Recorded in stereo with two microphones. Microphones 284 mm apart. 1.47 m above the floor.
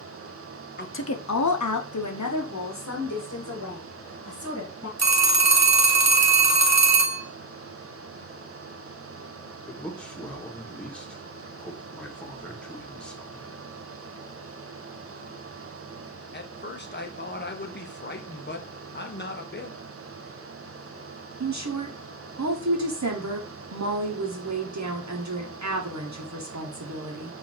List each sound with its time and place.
0.8 s a woman speaking: 35° left (ahead or behind), 0.6 m; by 4.9 s 45° left (ahead or behind), 2 m
5.0 s a phone ringing: 60° right (ahead or behind), 0.7 m
9.7 s a man speaking: 5° left (ahead or behind), 1.0 m
16.3 s a man speaking: 35° left (ahead or behind), 0.6 m
21.4 s a woman speaking: 65° right (ahead or behind), 0.9 m